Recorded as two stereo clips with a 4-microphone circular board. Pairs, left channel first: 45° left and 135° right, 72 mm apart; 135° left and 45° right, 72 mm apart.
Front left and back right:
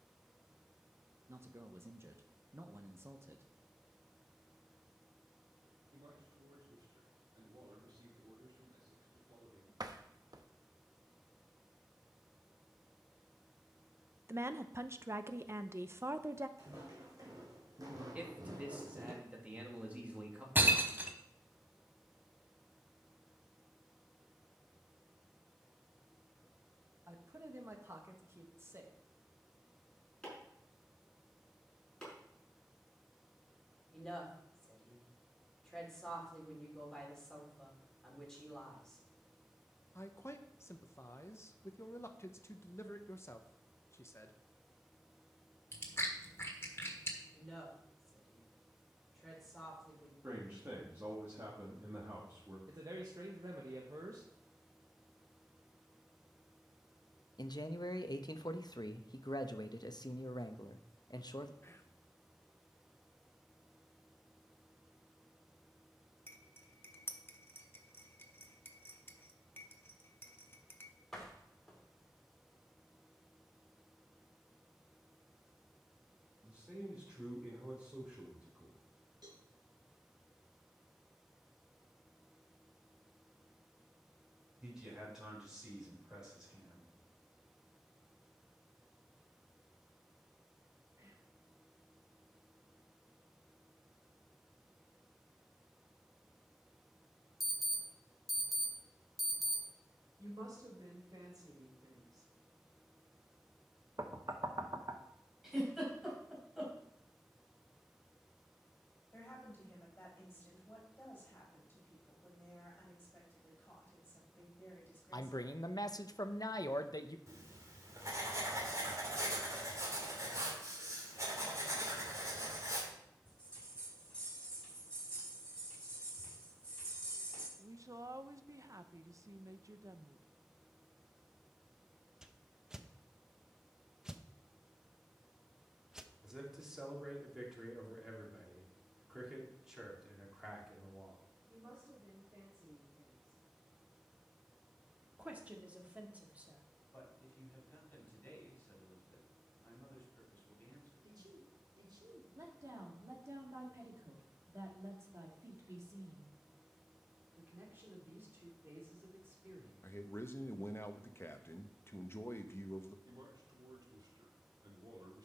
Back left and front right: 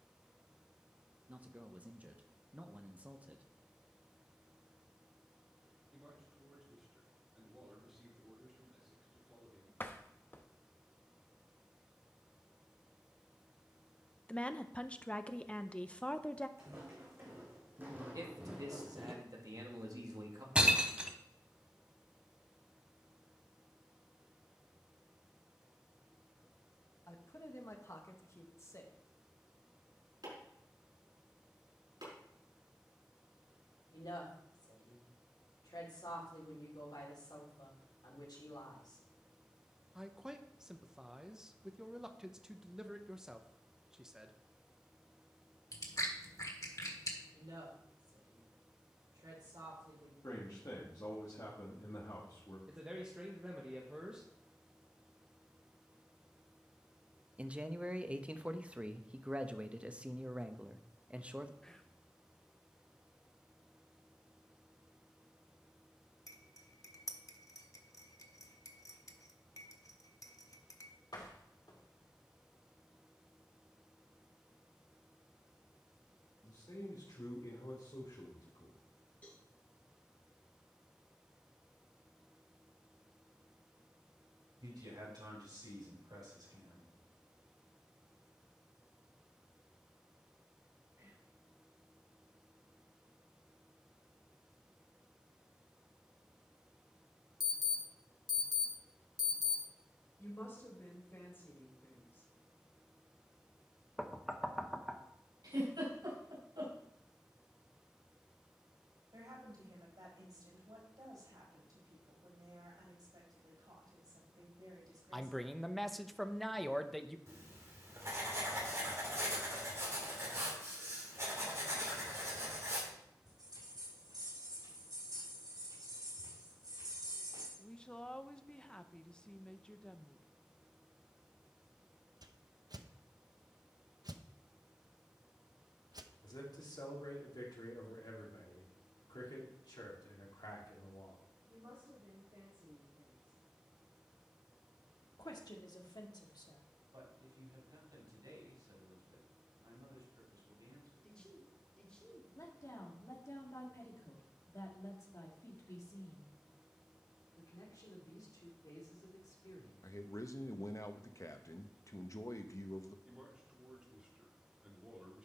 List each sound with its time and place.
1.3 s a man speaking: 105° right, 0.9 m
5.9 s a man speaking: 125° right, 3 m
9.8 s a door slam: 165° right, 0.7 m
14.3 s a woman speaking: 160° right, 0.6 m
16.6 s footsteps: 95° right, 4.5 m; by 19.1 s 140° right, 1.6 m
18.1 s a man speaking: 70° right, 2 m
20.6 s breaking glass: 105° right, 0.9 m
27.1 s a man speaking: 175° left, 1.3 m
30.2 s chopping: 35° right, 5.5 m
33.9 s a woman speaking: 125° left, 3 m
40.0 s a man speaking: 30° left, 0.8 m
45.7 s chewing: 100° left, 1.5 m
47.3 s a woman speaking: 45° right, 4 m
50.2 s a man speaking: 170° left, 1.9 m
52.7 s a man speaking: 120° right, 1.1 m
57.4 s a man speaking: 30° left, 0.7 m
61.6 s whispering: 60° left, 0.7 m
66.3 s cutlery clinking: 100° left, 0.8 m
71.1 s a door slam: 130° left, 3 m
76.4 s a man speaking: 155° left, 2.5 m
79.2 s a cowbell: 155° right, 3 m
84.6 s a man speaking: 55° right, 5 m
91.0 s whispering: 90° right, 4.5 m
97.4 s an alarm: 130° left, 2.5 m
100.2 s a woman speaking: 170° right, 3.5 m
104.0 s knocking: 130° right, 0.8 m
105.4 s a giggle: 50° right, 4 m
109.1 s a woman speaking: 25° right, 5 m
115.1 s a man speaking: 45° left, 0.6 m
117.3 s writing: 90° right, 2.5 m
123.2 s a bell: 35° right, 6 m
127.6 s a woman speaking: 150° right, 0.6 m
132.2 s a whoosh: 55° right, 0.6 m
136.2 s a man speaking: 140° left, 2.5 m
141.5 s a woman speaking: 70° right, 3 m
145.0 s a woman speaking: 155° left, 1.7 m
146.9 s a man speaking: 20° right, 5 m
151.0 s a man speaking: 150° right, 2.5 m
152.3 s a woman speaking: straight behind, 1.9 m
157.4 s a man speaking: 165° left, 2.5 m
159.8 s a man speaking: 95° left, 0.9 m
163.1 s a man speaking: 120° right, 2.5 m